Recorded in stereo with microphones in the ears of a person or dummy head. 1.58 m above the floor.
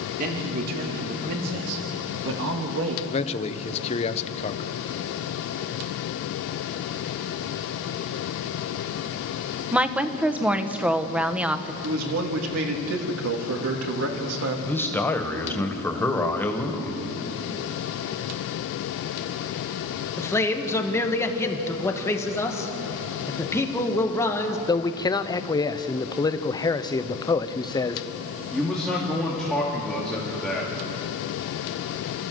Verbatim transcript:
Then he'd return for the princess. But on the way... Eventually, his curiosity conquered. Mike went for his morning stroll around the office. It was one which made it difficult for her to reconcile. This diary is meant for her eye alone. The flames are merely a hint of what faces us. If the people will rise... Though we cannot acquiesce in the political heresy of the poet who says, "You must not go on talking about us after that."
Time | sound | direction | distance
0.2 | a man speaking | 50° right (ahead or behind) | 4 m
3.1 | a man speaking | 30° left (ahead or behind) | 1.0 m
9.7 | a woman speaking | 10° right (ahead or behind) | 1.2 m
11.8 | a man speaking | 80° right | 3 m
14.7 | a man speaking | 10° left (ahead or behind) | 1.8 m
20.2 | a man speaking | 15° left (ahead or behind) | 1.5 m
24.7 | a man speaking | 20° left (ahead or behind) | 0.7 m
28.5 | a man speaking | centre (ahead or behind) | 2.5 m